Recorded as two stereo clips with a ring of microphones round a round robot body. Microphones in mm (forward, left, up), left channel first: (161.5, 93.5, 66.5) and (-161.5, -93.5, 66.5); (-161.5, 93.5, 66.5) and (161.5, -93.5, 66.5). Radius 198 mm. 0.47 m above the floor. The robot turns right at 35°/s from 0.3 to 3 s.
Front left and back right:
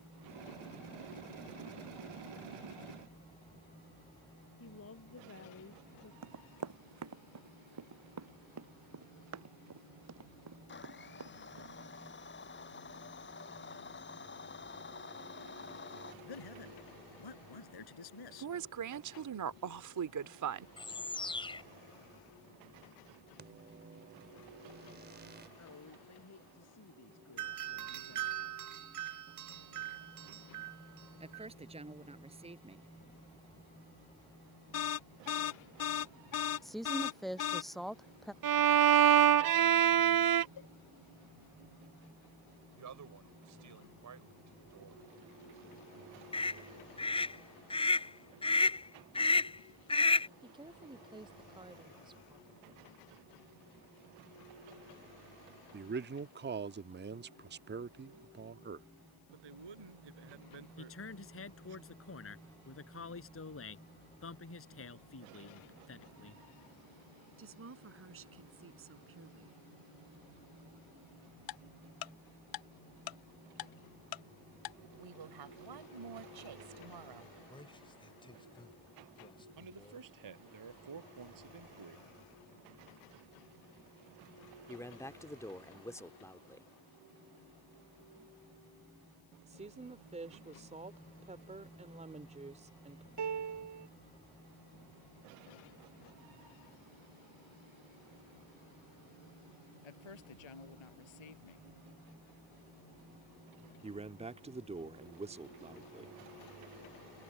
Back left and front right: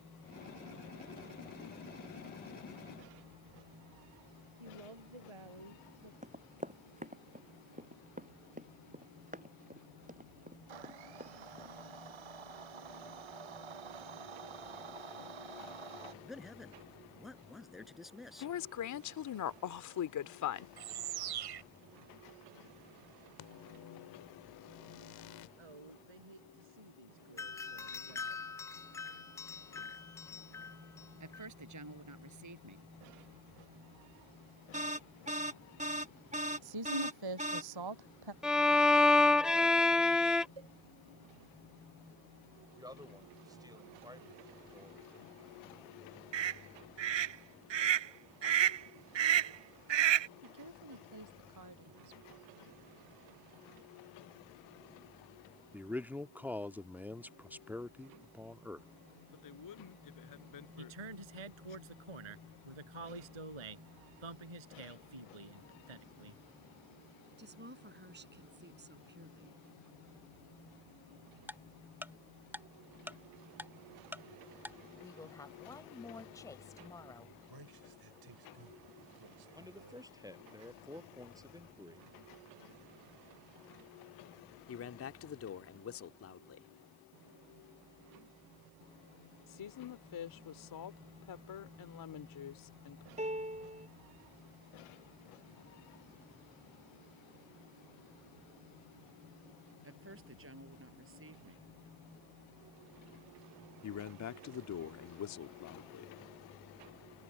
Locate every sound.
4.6 s a woman speaking: 25° right
6.2 s running footsteps: 100° right
10.7 s a blender: 30° right
16.2 s a man speaking: 60° left
18.4 s a woman speaking: straight behind
20.8 s a bird: 45° right
23.4 s a microwave: 150° left
25.6 s a woman speaking: 20° right
27.4 s a doorbell: 130° right
31.2 s a woman speaking: 75° right
34.7 s an alarm: 35° left
36.6 s a woman speaking: 60° right
38.4 s a violin: 120° right
40.6 s a cowbell: 15° right
42.8 s a man speaking: 110° right
46.3 s a scream: 45° right
50.4 s a woman speaking: 70° right
55.7 s a man speaking: 110° right
59.3 s a man speaking: 170° right
60.8 s a man speaking: 25° right
67.4 s a woman speaking: 95° right
71.5 s ticking: 55° left
74.9 s a woman speaking: 130° right
77.5 s a man speaking: 45° right
79.6 s a man speaking: 110° right
84.7 s a man speaking: 110° left
89.5 s a woman speaking: 140° left
93.2 s a piano: 105° right
99.8 s a woman speaking: 30° left
103.8 s a man speaking: 145° left